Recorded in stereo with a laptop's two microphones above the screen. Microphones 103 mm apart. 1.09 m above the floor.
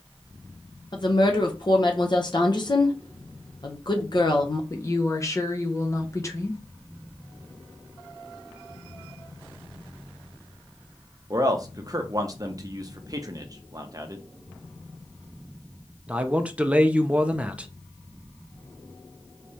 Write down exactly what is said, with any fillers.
Of the murder of poor Mademoiselle Stangerson? A good girl. But you are sure you will not betray him? Or else, Gukurt wants them to use for patronage, Blount added. I won't delay you more than that.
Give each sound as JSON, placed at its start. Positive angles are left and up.
{"t": 0.9, "sound": "a woman speaking", "side_deg": 45, "distance_m": 0.7}
{"t": 4.7, "sound": "a woman speaking", "side_deg": 30, "distance_m": 0.6}
{"t": 11.3, "sound": "a man speaking", "side_deg": -35, "distance_m": 0.6}
{"t": 16.1, "sound": "a man speaking", "side_deg": -10, "distance_m": 0.5}